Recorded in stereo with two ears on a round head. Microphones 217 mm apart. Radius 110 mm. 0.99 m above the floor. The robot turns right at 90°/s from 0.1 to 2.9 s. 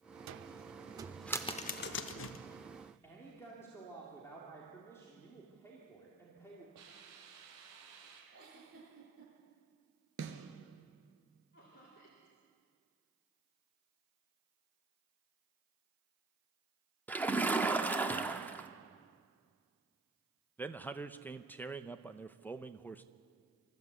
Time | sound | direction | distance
0.3 | a cupboard door | 55° right (ahead or behind) | 0.8 m
2.8 | a man speaking | centre (ahead or behind) | 2 m
6.8 | a hiss | 80° right | 5.5 m
8.3 | a giggle | 40° right (ahead or behind) | 8 m
10.2 | a snare drum | 50° right (ahead or behind) | 3 m
11.5 | laughter | 45° left (ahead or behind) | 2.5 m
17.1 | a splash | 5° left (ahead or behind) | 1.0 m
20.6 | a man speaking | 10° left (ahead or behind) | 0.6 m